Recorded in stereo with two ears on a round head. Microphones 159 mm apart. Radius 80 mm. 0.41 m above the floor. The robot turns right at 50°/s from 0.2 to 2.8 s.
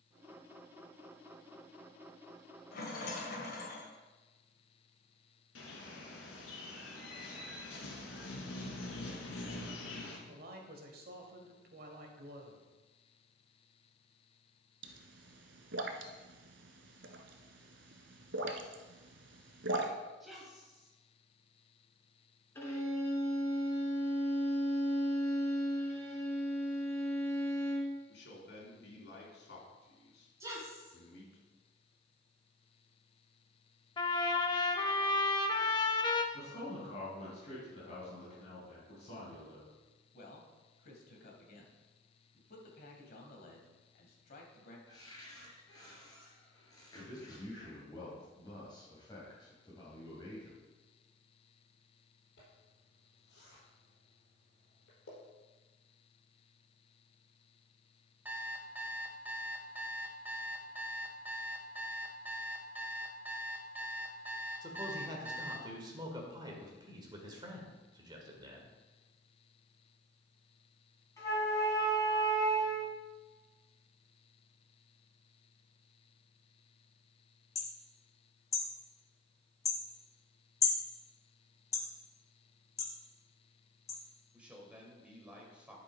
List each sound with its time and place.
2.7 s a rattle: 55° left (ahead or behind), 2 m
5.5 s a bird: 85° left, 2 m
10.3 s a man speaking: 55° right (ahead or behind), 1.5 m
14.8 s a pop: 75° right (ahead or behind), 0.9 m
20.2 s a woman speaking: centre (ahead or behind), 2.5 m
22.6 s a violin: 15° left (ahead or behind), 1.9 m
28.1 s a man speaking: 70° left (ahead or behind), 3 m
30.4 s a woman speaking: 15° right (ahead or behind), 3 m
34.0 s a trumpet: 25° left (ahead or behind), 0.7 m
36.3 s a man speaking: 45° left (ahead or behind), 4 m
40.1 s a man speaking: 55° left (ahead or behind), 2 m
44.9 s a cupboard door: 25° left (ahead or behind), 2.5 m
47.0 s a man speaking: 25° left (ahead or behind), 2.5 m
52.4 s a zipper: 70° left (ahead or behind), 3.5 m
58.2 s an alarm clock: 10° right (ahead or behind), 0.9 m
64.6 s a man speaking: 25° right (ahead or behind), 1.8 m
71.2 s a flute: 20° left (ahead or behind), 4.5 m
77.5 s hammering: 20° left (ahead or behind), 1.1 m
84.3 s a man speaking: 5° right (ahead or behind), 2 m